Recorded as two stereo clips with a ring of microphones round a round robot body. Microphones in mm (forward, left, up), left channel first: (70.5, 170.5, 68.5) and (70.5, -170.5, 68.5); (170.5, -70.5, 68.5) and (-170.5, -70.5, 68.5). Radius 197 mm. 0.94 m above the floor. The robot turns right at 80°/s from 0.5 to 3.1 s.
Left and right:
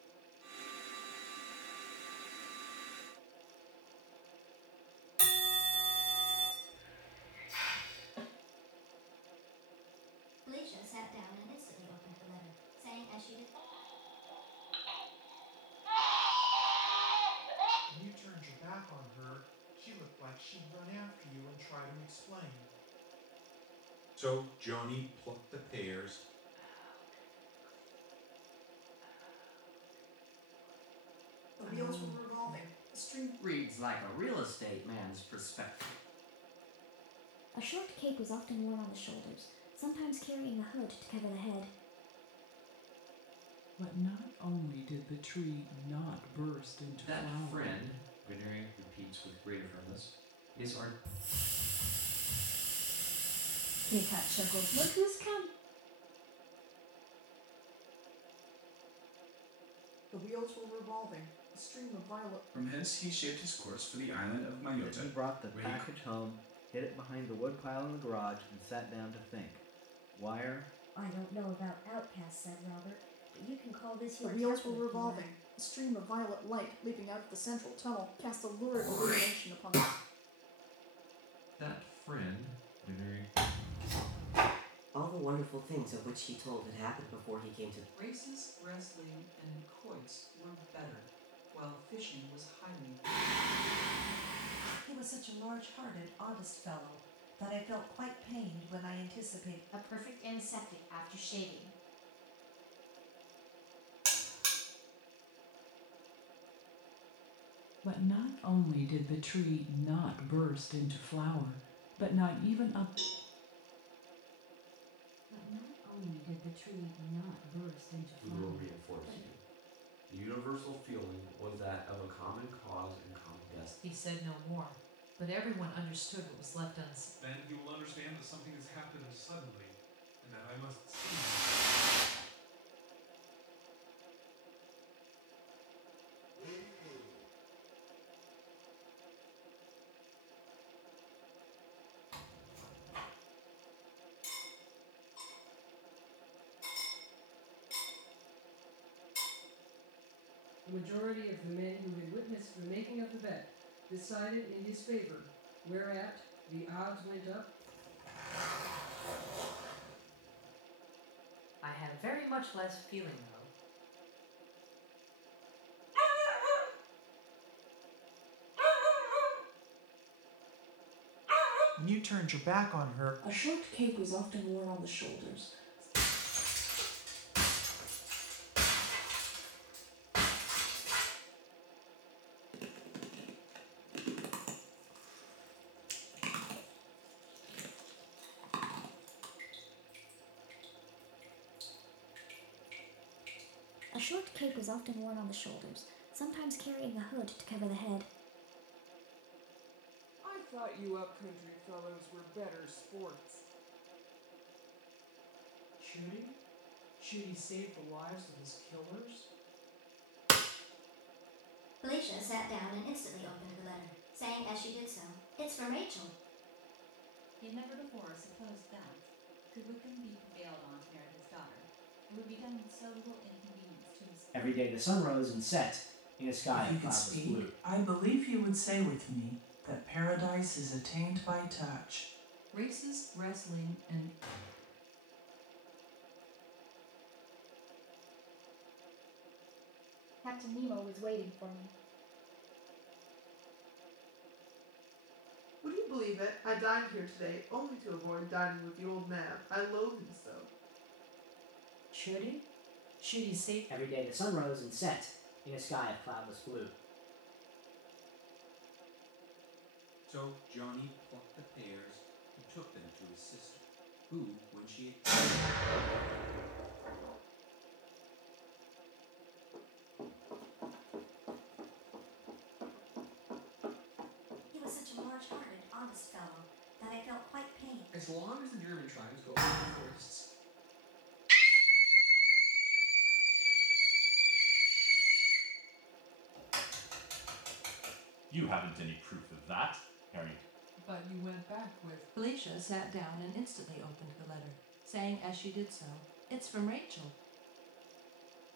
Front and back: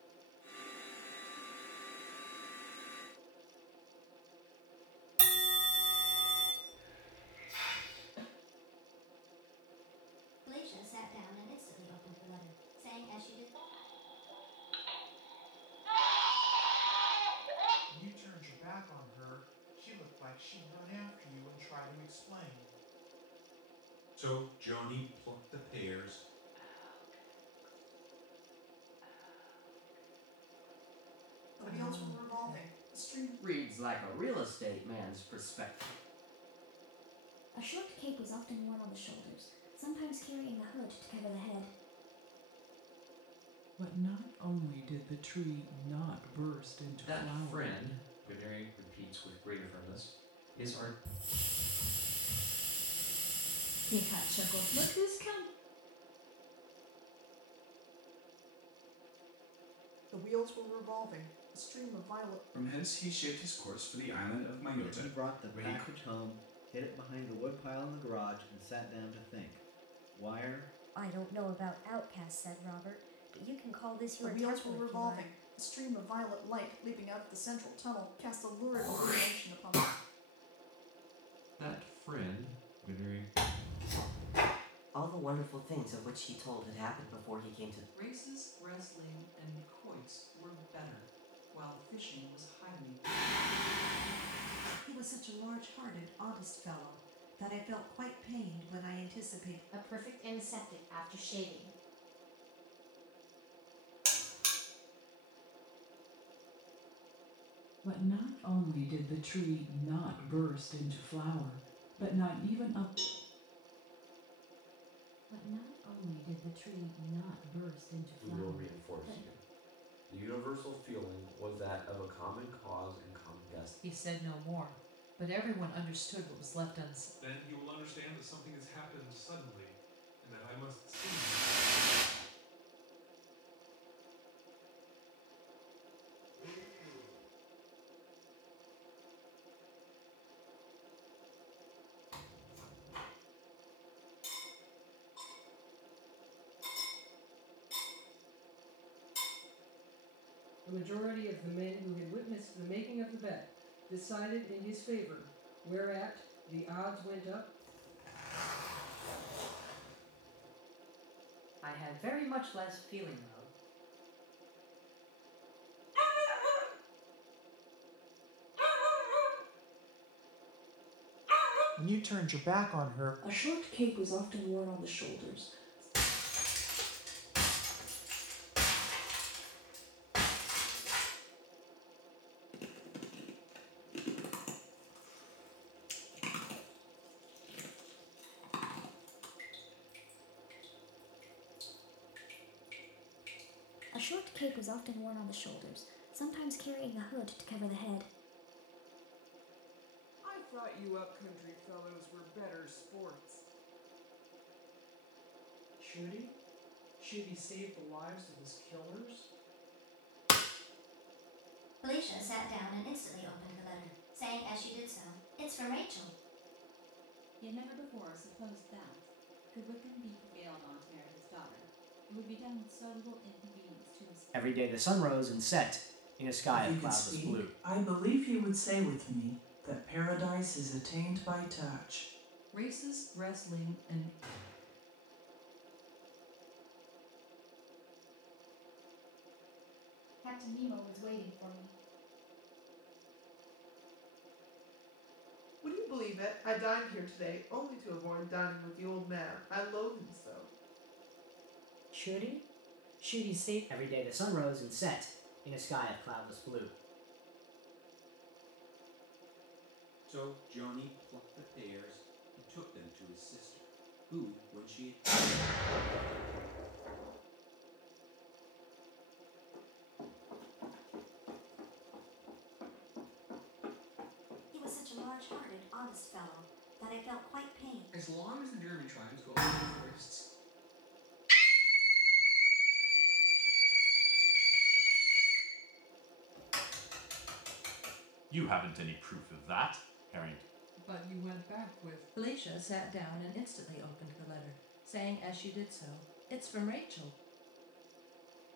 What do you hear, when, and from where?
5.2 s a bell: 135° right, 0.5 m
6.7 s a hiss: 70° left, 1.5 m
8.2 s a snare drum: straight ahead, 1.6 m
10.5 s a woman speaking: 55° right, 3 m
13.6 s a baby crying: 125° right, 0.7 m
17.9 s a man speaking: 25° left, 1.8 m
24.2 s a man speaking: straight ahead, 1.5 m
26.6 s whispering: 30° right, 0.9 m
31.6 s a woman speaking: 35° left, 2.5 m
33.4 s a woman speaking: 115° left, 1.2 m
35.7 s a gunshot: 30° left, 1.2 m
37.5 s a woman speaking: 50° left, 0.5 m
43.8 s a woman speaking: 135° left, 0.6 m
47.1 s a man speaking: 50° right, 2.5 m
51.0 s a hiss: 105° right, 0.9 m
53.9 s a woman speaking: 65° right, 1.0 m
60.1 s a woman speaking: 170° left, 0.5 m
62.5 s a man speaking: 40° right, 2 m
64.8 s a man speaking: 15° left, 0.8 m
71.0 s a woman speaking: 165° left, 0.6 m
74.2 s a woman speaking: 10° left, 0.9 m
78.7 s throat clearing: 25° left, 1.1 m
81.6 s a man speaking: 140° left, 0.8 m
83.4 s tearing paper: 60° right, 1.4 m
84.9 s a man speaking: 25° right, 1.3 m
87.9 s a woman speaking: 50° right, 2 m
93.0 s singing: 55° right, 2.5 m
94.9 s a woman speaking: 115° right, 1.3 m
99.7 s a woman speaking: 105° left, 0.8 m
104.0 s a buzzer: 120° right, 1.0 m
107.8 s a woman speaking: 80° left, 0.6 m
113.0 s a cowbell: 65° right, 2.5 m
115.3 s a woman speaking: 125° right, 0.8 m
118.2 s a man speaking: 80° right, 2.5 m
123.8 s a woman speaking: 120° right, 1.0 m
127.2 s a man speaking: 75° right, 2 m
130.9 s a whoosh: 120° right, 0.5 m
136.4 s a blender: 55° left, 2 m
142.1 s tearing paper: 55° right, 2.5 m
144.2 s cutlery clinking: 40° left, 1.8 m
150.7 s a woman speaking: 110° right, 1.2 m
157.6 s a zipper: 15° right, 1.0 m
161.6 s a man speaking: 95° left, 1.2 m
165.9 s a dog barking: 55° right, 2.5 m
171.8 s a man speaking: 105° right, 0.6 m
173.2 s a woman speaking: 95° right, 1.7 m
175.9 s breaking glass: 90° right, 2.5 m
182.5 s chewing: 70° right, 0.7 m
189.4 s dripping: 80° right, 2 m
193.9 s a woman speaking: 45° right, 0.6 m
200.2 s a woman speaking: 20° right, 0.8 m
205.8 s a woman speaking: 85° left, 1.2 m
210.3 s hammering: 40° right, 0.8 m
211.8 s a woman speaking: 40° left, 2 m
217.4 s a woman speaking: 110° right, 1.8 m
224.3 s a man speaking: 160° left, 0.7 m
226.5 s a woman speaking: 100° right, 2.5 m
232.5 s a woman speaking: 60° right, 1.2 m
234.2 s a gunshot: 85° left, 0.8 m
240.2 s a woman speaking: 15° right, 1.3 m
245.6 s a woman speaking: 45° right, 1.6 m
251.9 s a woman speaking: 110° right, 0.8 m
253.7 s a man speaking: 150° left, 0.6 m
260.1 s a man speaking: 110° left, 1.3 m
265.0 s an explosion: 65° right, 2 m
269.5 s running footsteps: 20° left, 1.8 m; by 275.5 s 75° right, 2.5 m
274.5 s a woman speaking: 75° right, 2 m
277.9 s a man speaking: 80° right, 2 m
279.4 s a thud: 85° right, 2 m
281.3 s a scream: 65° right, 2.5 m
286.4 s a crack: 60° right, 3 m
288.3 s a man speaking: 155° right, 0.8 m
290.8 s a woman speaking: 120° right, 1.3 m
292.2 s a woman speaking: 60° right, 0.8 m